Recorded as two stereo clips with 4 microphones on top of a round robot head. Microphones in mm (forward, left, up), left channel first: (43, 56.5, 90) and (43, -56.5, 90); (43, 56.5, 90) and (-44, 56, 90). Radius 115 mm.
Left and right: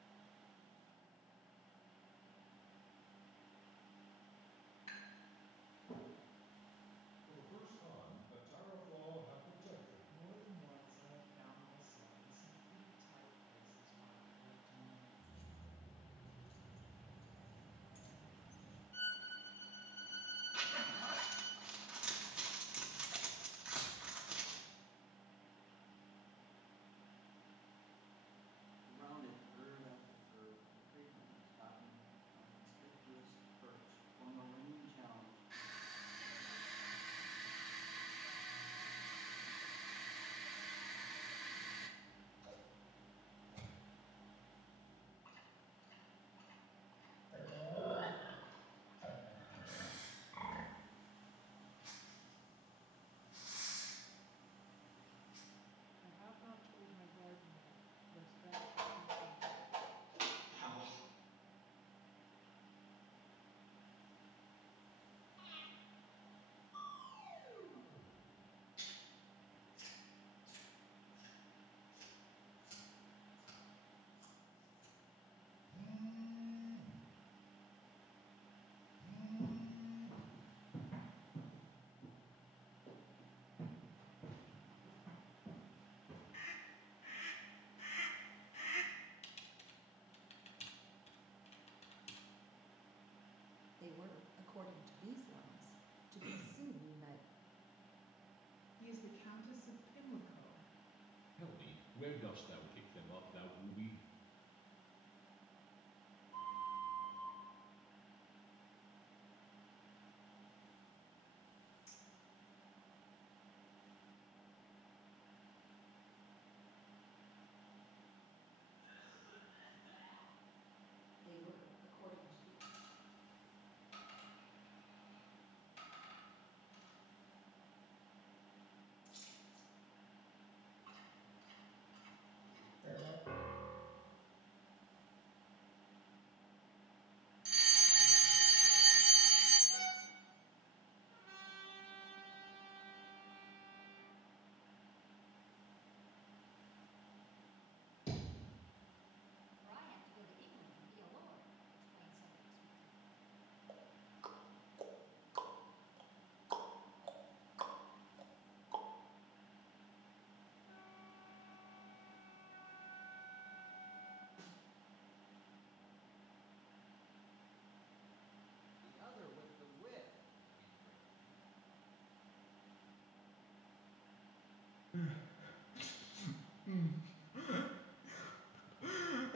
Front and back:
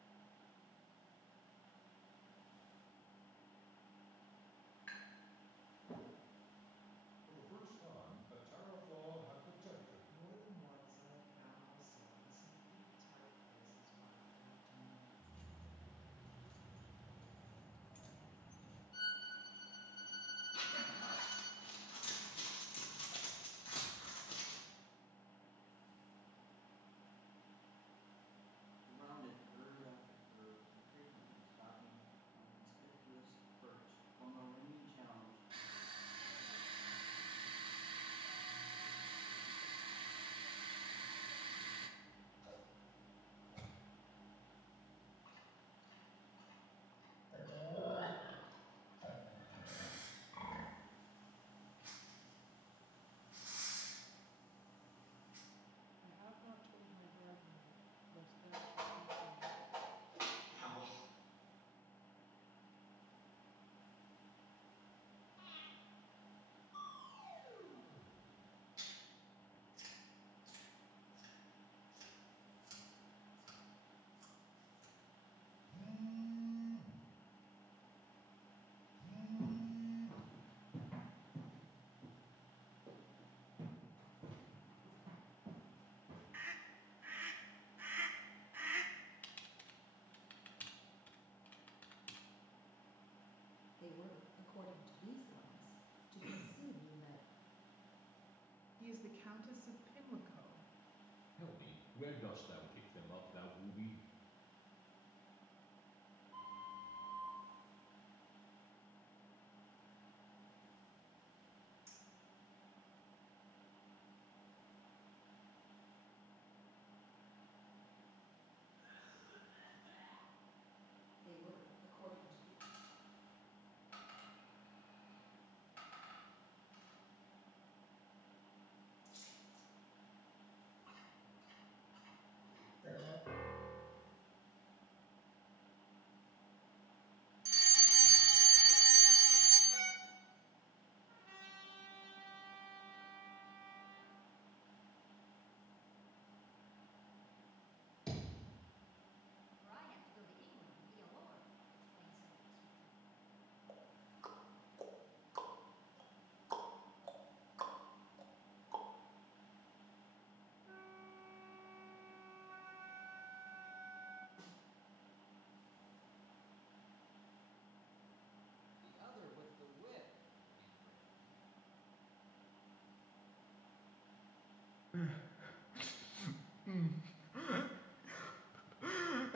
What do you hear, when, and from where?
4.9 s tapping: 65° left, 3 m
7.3 s a man speaking: 100° left, 2.5 m
10.1 s a woman speaking: 165° right, 4.5 m
15.2 s keys jangling: 70° left, 0.6 m
18.9 s a violin: 20° left, 0.5 m
20.5 s a zipper: 10° right, 1.2 m
23.8 s a splash: 80° left, 4.5 m
28.9 s a man speaking: 155° right, 2.0 m
35.5 s crushing: 175° left, 0.7 m
42.0 s scissors: 125° right, 2.5 m
45.2 s chewing: 30° left, 2.5 m
49.6 s a hiss: 115° left, 4 m
56.0 s a woman speaking: straight behind, 1.1 m
58.5 s a whoosh: 115° right, 1.4 m
65.4 s breathing: 40° left, 1.6 m
66.7 s crushing: 35° left, 2.5 m
68.8 s chewing: 140° left, 3 m
75.7 s a phone buzzing: 95° left, 4 m
79.4 s footsteps: 70° left, 3.5 m; by 86.2 s 175° right, 4 m
86.3 s a scream: 110° left, 1.4 m
89.2 s typing on a keyboard: 70° left, 0.9 m
93.8 s a woman speaking: 30° right, 0.8 m
96.2 s throat clearing: 55° right, 1.6 m
98.8 s a woman speaking: 110° left, 1.6 m
101.4 s a man speaking: 50° left, 1.2 m
106.3 s a flute: 95° left, 4 m
111.9 s a clink: 125° left, 4.5 m
118.8 s a cough: 120° left, 5 m
121.2 s a woman speaking: 85° left, 3.5 m
122.6 s a dropped coin: 70° left, 3 m
129.1 s a splash: 50° left, 2 m
130.9 s chewing: 115° right, 2.5 m
133.3 s a piano: 50° left, 1.1 m
137.4 s a fire alarm: 165° right, 1.5 m
139.7 s a violin: 150° left, 0.5 m
141.1 s a trumpet: 140° right, 3.5 m
148.1 s a thud: 80° left, 4.5 m
149.6 s a woman speaking: 85° right, 2.5 m
153.7 s ticking: 130° right, 0.9 m
160.7 s a flute: 120° left, 0.7 m
164.4 s a snare drum: 120° right, 1.6 m
168.8 s a man speaking: 170° right, 1.1 m
174.9 s crying: 75° left, 0.6 m